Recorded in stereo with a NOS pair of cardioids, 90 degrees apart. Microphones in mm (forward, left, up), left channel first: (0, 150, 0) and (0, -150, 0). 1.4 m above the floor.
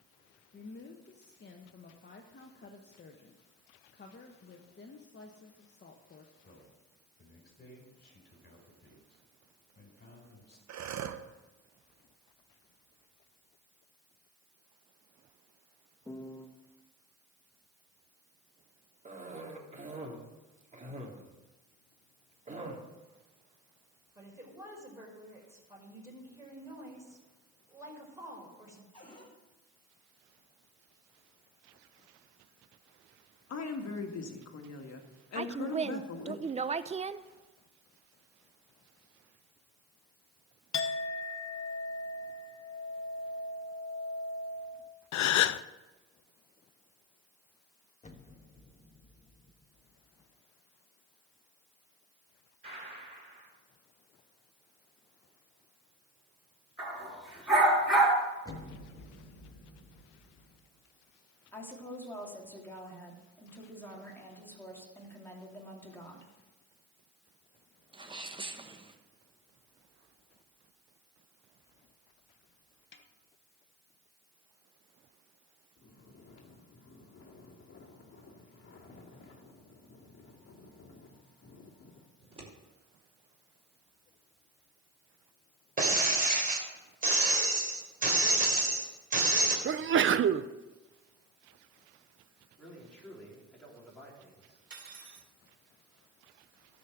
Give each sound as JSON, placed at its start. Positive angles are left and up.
{"t": 0.5, "sound": "a woman speaking", "azimuth_deg": 35, "distance_m": 1.3}
{"t": 6.5, "sound": "a man speaking", "azimuth_deg": 35, "distance_m": 5.0}
{"t": 10.7, "sound": "breathing", "azimuth_deg": -65, "distance_m": 1.0}
{"t": 16.1, "sound": "a piano", "azimuth_deg": 10, "distance_m": 1.3}
{"t": 19.1, "sound": "a cough", "azimuth_deg": -25, "distance_m": 3.0}
{"t": 24.1, "sound": "a woman speaking", "azimuth_deg": -10, "distance_m": 5.0}
{"t": 28.9, "sound": "a cupboard door", "azimuth_deg": 15, "distance_m": 4.5}
{"t": 33.5, "sound": "a woman speaking", "azimuth_deg": 60, "distance_m": 1.8}
{"t": 35.4, "sound": "a woman speaking", "azimuth_deg": -20, "distance_m": 0.6}
{"t": 40.7, "sound": "a clink", "azimuth_deg": 45, "distance_m": 1.1}
{"t": 45.1, "sound": "a gasp", "azimuth_deg": 65, "distance_m": 0.5}
{"t": 48.0, "sound": "an explosion", "azimuth_deg": 25, "distance_m": 1.3}
{"t": 52.6, "sound": "a gunshot", "azimuth_deg": -20, "distance_m": 4.5}
{"t": 56.8, "sound": "a dog barking", "azimuth_deg": -5, "distance_m": 6.5}
{"t": 58.5, "sound": "an explosion", "azimuth_deg": 10, "distance_m": 4.5}
{"t": 61.5, "sound": "a woman speaking", "azimuth_deg": 5, "distance_m": 3.0}
{"t": 67.9, "sound": "a sneeze", "azimuth_deg": -15, "distance_m": 1.6}
{"t": 72.9, "sound": "a snare drum", "azimuth_deg": 40, "distance_m": 1.4}
{"t": 75.8, "sound": "snoring", "azimuth_deg": 45, "distance_m": 2.5}
{"t": 82.2, "sound": "scissors", "azimuth_deg": -20, "distance_m": 4.5}
{"t": 85.8, "sound": "breaking glass", "azimuth_deg": -30, "distance_m": 3.0}
{"t": 89.7, "sound": "a sneeze", "azimuth_deg": -45, "distance_m": 0.7}
{"t": 92.6, "sound": "a man speaking", "azimuth_deg": 5, "distance_m": 4.5}
{"t": 94.7, "sound": "cutlery clinking", "azimuth_deg": -40, "distance_m": 3.0}